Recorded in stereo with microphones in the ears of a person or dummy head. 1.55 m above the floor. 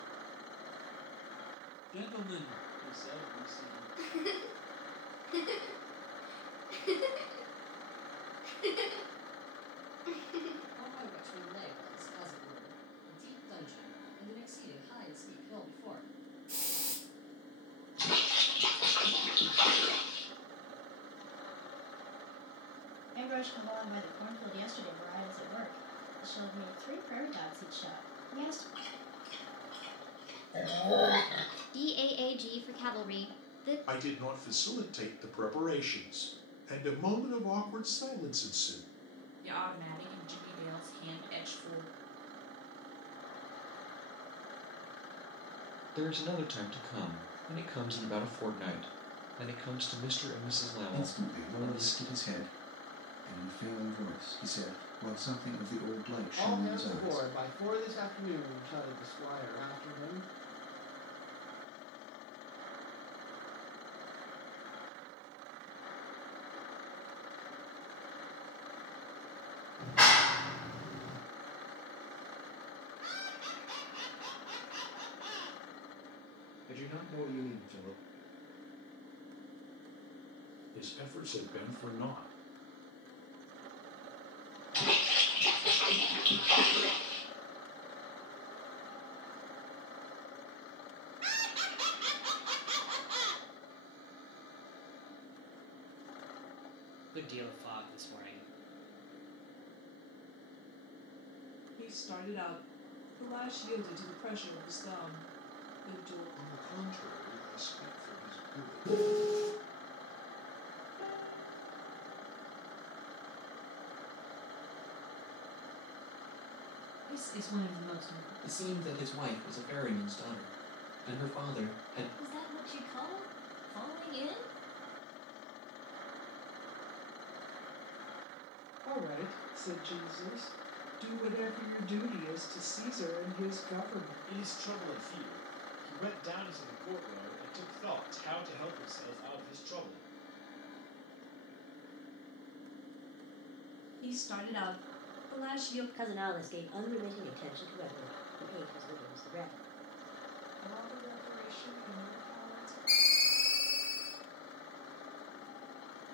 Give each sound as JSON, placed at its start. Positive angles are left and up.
{"t": 1.9, "sound": "a man speaking", "side_deg": 70, "distance_m": 0.7}
{"t": 4.0, "sound": "a giggle", "side_deg": 65, "distance_m": 1.2}
{"t": 10.8, "sound": "a man speaking", "side_deg": 5, "distance_m": 1.3}
{"t": 16.5, "sound": "a hiss", "side_deg": -40, "distance_m": 0.5}
{"t": 18.0, "sound": "a splash", "side_deg": 15, "distance_m": 0.5}
{"t": 23.1, "sound": "a woman speaking", "side_deg": -75, "distance_m": 1.1}
{"t": 28.8, "sound": "chewing", "side_deg": 40, "distance_m": 0.9}
{"t": 31.7, "sound": "a woman speaking", "side_deg": 65, "distance_m": 0.5}
{"t": 33.9, "sound": "a man speaking", "side_deg": 70, "distance_m": 0.8}
{"t": 39.4, "sound": "a woman speaking", "side_deg": -60, "distance_m": 0.8}
{"t": 46.0, "sound": "a man speaking", "side_deg": -5, "distance_m": 0.7}
{"t": 50.9, "sound": "a man speaking", "side_deg": 70, "distance_m": 1.3}
{"t": 56.4, "sound": "a man speaking", "side_deg": 80, "distance_m": 0.6}
{"t": 69.8, "sound": "a clap", "side_deg": 0, "distance_m": 1.0}
{"t": 73.0, "sound": "laughter", "side_deg": -75, "distance_m": 1.0}
{"t": 76.7, "sound": "a man speaking", "side_deg": 80, "distance_m": 1.0}
{"t": 80.7, "sound": "a man speaking", "side_deg": 60, "distance_m": 1.0}
{"t": 84.7, "sound": "a splash", "side_deg": 0, "distance_m": 1.4}
{"t": 91.2, "sound": "laughter", "side_deg": -25, "distance_m": 0.6}
{"t": 97.1, "sound": "a man speaking", "side_deg": -70, "distance_m": 0.6}
{"t": 101.8, "sound": "a woman speaking", "side_deg": 40, "distance_m": 0.7}
{"t": 106.3, "sound": "a man speaking", "side_deg": 55, "distance_m": 1.2}
{"t": 108.8, "sound": "a piano", "side_deg": 60, "distance_m": 1.3}
{"t": 111.0, "sound": "a piano", "side_deg": 70, "distance_m": 1.1}
{"t": 117.1, "sound": "a woman speaking", "side_deg": -75, "distance_m": 1.1}
{"t": 118.4, "sound": "a man speaking", "side_deg": 25, "distance_m": 1.0}
{"t": 122.2, "sound": "a woman speaking", "side_deg": 15, "distance_m": 1.1}
{"t": 128.8, "sound": "a woman speaking", "side_deg": -35, "distance_m": 0.8}
{"t": 134.3, "sound": "a man speaking", "side_deg": -45, "distance_m": 0.9}
{"t": 144.0, "sound": "a woman speaking", "side_deg": 60, "distance_m": 0.7}
{"t": 145.9, "sound": "a woman speaking", "side_deg": -10, "distance_m": 0.5}
{"t": 150.6, "sound": "a woman speaking", "side_deg": 70, "distance_m": 1.3}
{"t": 152.9, "sound": "a ringtone", "side_deg": 10, "distance_m": 1.3}